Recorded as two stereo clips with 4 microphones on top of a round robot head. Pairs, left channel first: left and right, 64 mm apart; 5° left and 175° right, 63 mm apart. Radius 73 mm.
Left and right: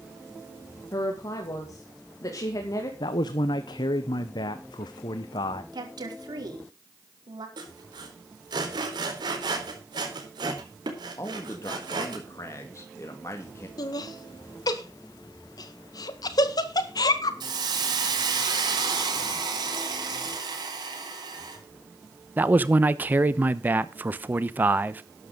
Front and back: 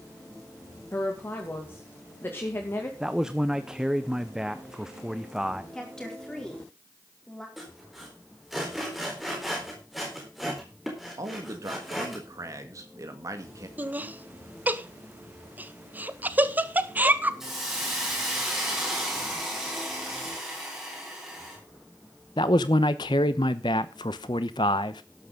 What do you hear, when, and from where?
0.9 s a woman speaking: 60° left, 2.5 m
3.0 s a man speaking: 100° left, 1.0 m
5.7 s a woman speaking: 80° right, 4.5 m
7.6 s sawing: 90° right, 4 m
11.2 s a man speaking: 145° left, 1.8 m
13.8 s laughter: 120° left, 1.9 m
17.4 s a hiss: 95° right, 5.5 m
22.4 s a man speaking: 30° right, 0.9 m